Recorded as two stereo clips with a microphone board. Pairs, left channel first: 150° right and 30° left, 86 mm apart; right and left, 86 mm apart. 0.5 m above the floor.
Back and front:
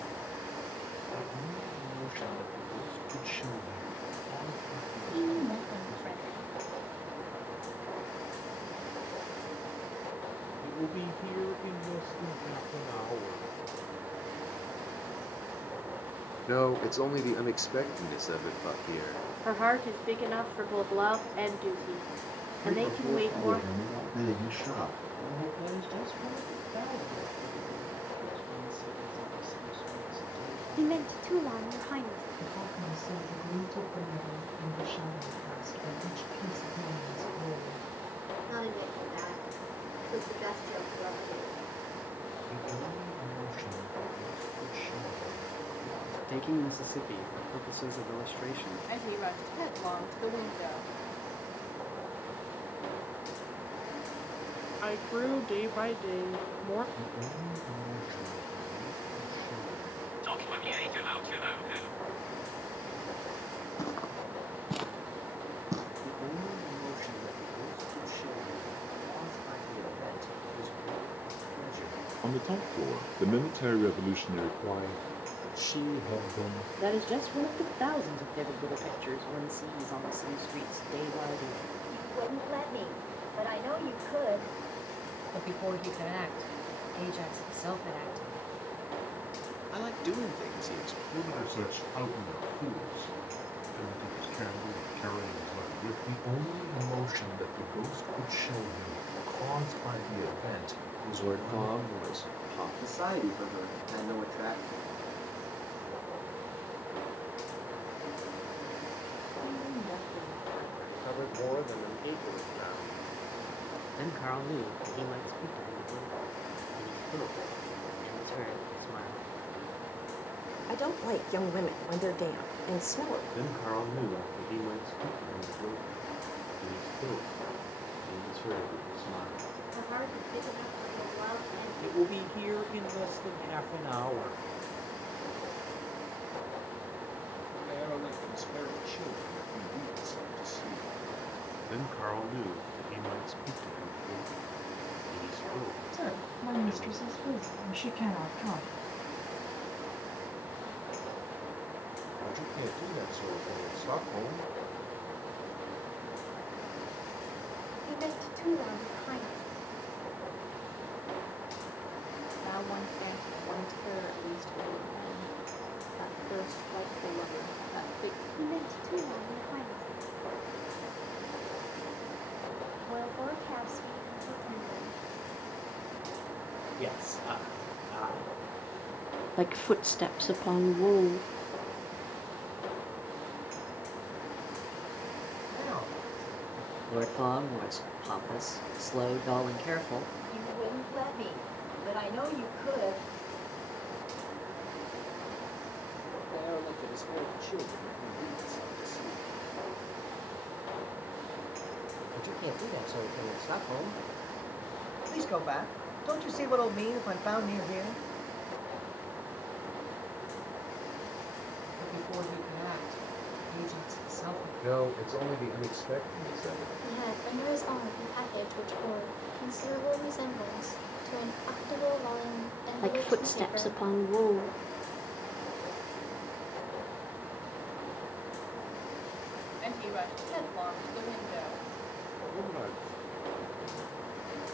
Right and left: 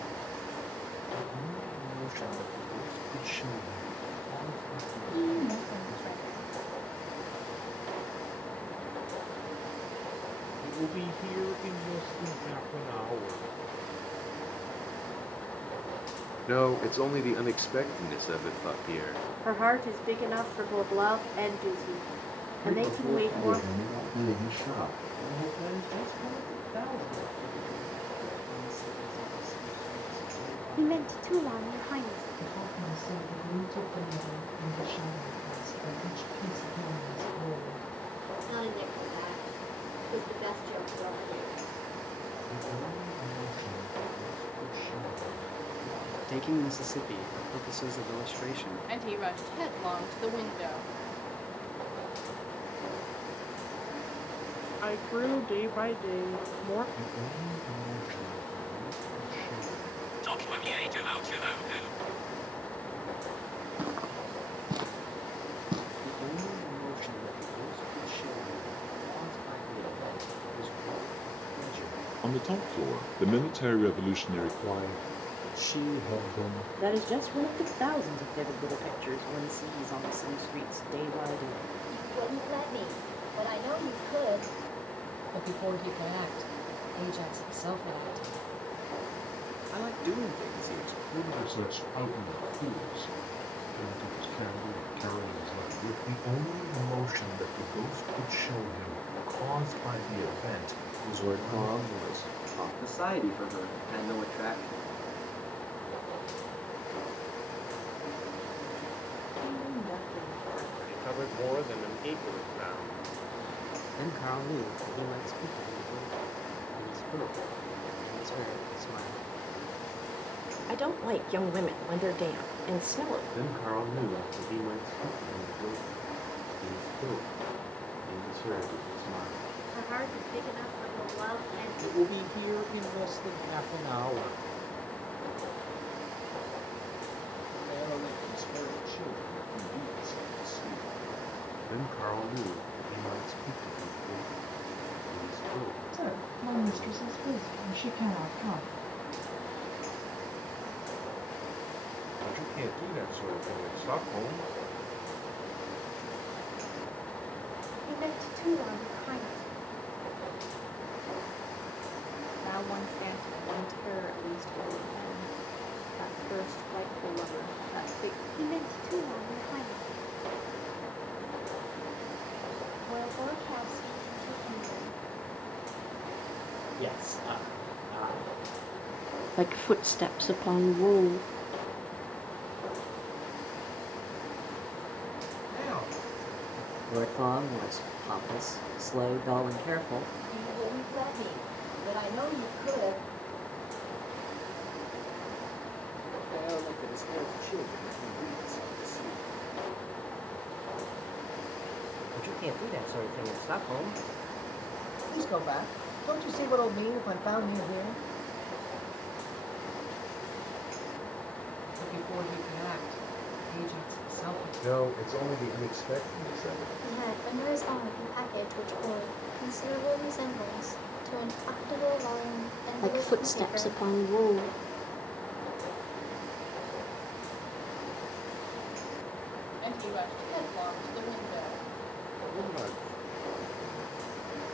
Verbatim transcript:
We'll be here in less than half an hour. No, it's only the unexpectedness of it, Fakir. Her heart is big enough for both love and duty, and they can wait more. He meant too long, Your Highness. Not an issue, that. It was the best joke you ever did. Taking Mississippi for purposes of illustration. And he rushed headlong to the window. I grew day by day more. On the top floor, the military revolutionary choir. She had been. That is just one of the thousands of vivid little pictures one sees on the city streets day by day. Wouldn't let me, but I know you could. But before he could act, Ajax himself had acted. I like doing things, he explained. When they're such outlaw fools, Benedict Campbell and Carolyn's not with the only emotion that the ghost could show him caused by the event was where Tom was pop. Society for her had no attraction. Covered more than an acre of ground. And Carl knew that he might speak of it later. He was full, and his very smile. I don't like young women when they're damp and smelly. Then Carl knew that he might speak of it later. He was full, and his very smile. Her heart is big enough for the wild and it will be here in less than half an hour. Carolyn was very sure he needs to see. Then Carl knew that he might speak to him later. He was full. Sir, my mistress is sick, and she cannot come. But you can't do that sort of thing in Stockholm. He meant too long, Your Highness. Now one phantom, one terror at least over him. That first frightful lover, that big. He meant too long, Your Highness. While Borkowski took me in. Yes, uh, uh. Like footsteps upon wool. Now. Lord Fawn was pompous, slow, dull, and careful. You wouldn't let me. But I know you could. Well, like it is for the children who read the sea. But you can't do that sort of thing in Stockholm. Please go back. Don't you see what it'll mean if I'm found near here? But before he could act, Ajax himself. No, it's only the unexpectedness of it. He had under his arm a package which bore considerable resemblance to an octavo volume and like footsteps paper. Upon wool. And he rushed headlong to the window.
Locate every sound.
1.1 s a man speaking: 140° left, 3.5 m; by 6.1 s 50° right, 3.5 m
5.1 s a woman speaking: 45° right, 3 m
10.6 s a man speaking: 165° left, 1.0 m
16.5 s a man speaking: 150° right, 0.8 m
19.4 s a woman speaking: 80° left, 1.4 m
22.6 s a man speaking: 100° left, 6.5 m
25.6 s a woman speaking: 35° left, 3 m
30.8 s a woman speaking: 70° left, 1.1 m
32.4 s a woman speaking: 70° right, 3.5 m
38.5 s a woman speaking: 90° left, 6 m
42.5 s a man speaking: 120° left, 6 m
46.3 s a man speaking: 155° right, 0.8 m
48.9 s a woman speaking: straight behind, 1.2 m
54.8 s a woman speaking: 80° right, 0.7 m
57.0 s a man speaking: 5° left, 3 m
60.2 s whispering: 10° left, 0.8 m
63.8 s footsteps: 160° left, 1.4 m; by 65.9 s 75° left, 1.4 m
66.0 s a man speaking: 90° left, 5.5 m
72.2 s a man speaking: 5° left, 0.7 m
74.6 s a man speaking: 120° right, 1.3 m
76.8 s a woman speaking: 65° left, 1.4 m
81.9 s a woman speaking: 90° left, 2 m
85.3 s a woman speaking: 105° left, 1.9 m
89.7 s a man speaking: 130° left, 0.7 m
91.1 s a man speaking: 85° right, 3 m
96.1 s a man speaking: 50° left, 2.0 m
101.2 s a man speaking: 110° left, 0.9 m
102.8 s a man speaking: 15° right, 4.5 m
109.4 s a woman speaking: 140° right, 1.5 m
110.9 s a man speaking: 170° right, 1.4 m
114.0 s a man speaking: 90° right, 1.0 m
120.7 s a woman speaking: 160° left, 1.1 m
123.3 s a man speaking: 145° left, 1.4 m
129.7 s a woman speaking: straight ahead, 4.5 m
131.8 s a man speaking: 85° left, 1.0 m
137.7 s a man speaking: 60° right, 2.5 m
141.7 s a man speaking: 60° right, 0.9 m
145.9 s a woman speaking: 115° left, 3.5 m
152.2 s a man speaking: 25° left, 1.8 m
157.9 s a woman speaking: 150° left, 2.5 m
162.4 s a woman speaking: 130° right, 1.2 m
168.4 s a woman speaking: 25° left, 1.0 m
172.9 s a woman speaking: 85° left, 3.5 m
176.8 s a man speaking: 105° left, 4.5 m
179.4 s a woman speaking: 120° right, 0.7 m
185.5 s a man speaking: 25° right, 4.5 m
186.9 s a man speaking: 120° left, 1.0 m
190.3 s a woman speaking: 125° left, 5.5 m
196.3 s a man speaking: 135° right, 1.3 m
202.2 s a man speaking: 30° left, 1.5 m
205.1 s a man speaking: 65° right, 2.0 m
211.8 s a woman speaking: 20° right, 5 m
214.6 s a man speaking: 35° right, 1.7 m
216.8 s a woman speaking: 125° right, 1.5 m
222.8 s a woman speaking: 80° right, 1.0 m
229.6 s a woman speaking: 75° right, 2 m
232.3 s a man speaking: 85° left, 1.4 m